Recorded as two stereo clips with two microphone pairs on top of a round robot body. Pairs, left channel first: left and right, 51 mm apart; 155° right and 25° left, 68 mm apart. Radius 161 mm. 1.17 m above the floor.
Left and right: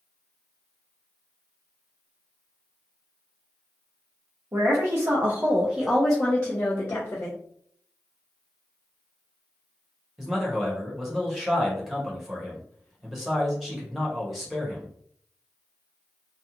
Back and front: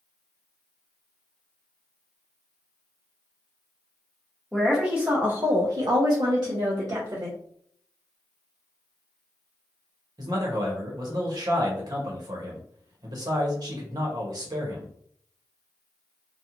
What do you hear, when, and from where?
4.5 s a woman speaking: 60° right, 1.0 m; by 7.4 s 55° left, 1.1 m
10.2 s a man speaking: straight ahead, 1.0 m